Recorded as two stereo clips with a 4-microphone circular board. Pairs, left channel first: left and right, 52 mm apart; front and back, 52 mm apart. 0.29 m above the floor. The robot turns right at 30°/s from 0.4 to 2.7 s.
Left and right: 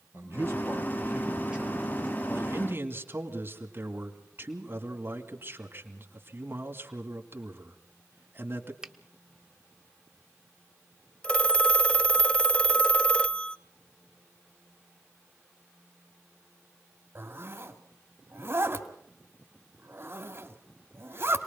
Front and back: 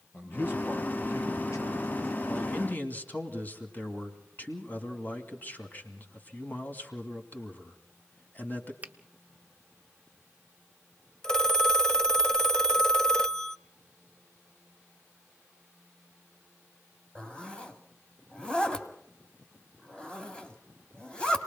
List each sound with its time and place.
0.1 s a man speaking: 50° right, 5.5 m; by 2.5 s 15° left, 5.5 m
2.3 s a man speaking: 60° right, 2.5 m; by 8.7 s 50° right, 2.5 m
8.8 s a finger snap: 160° right, 0.8 m
11.2 s a phone ringing: 60° left, 0.6 m
17.1 s a zipper: 65° right, 2 m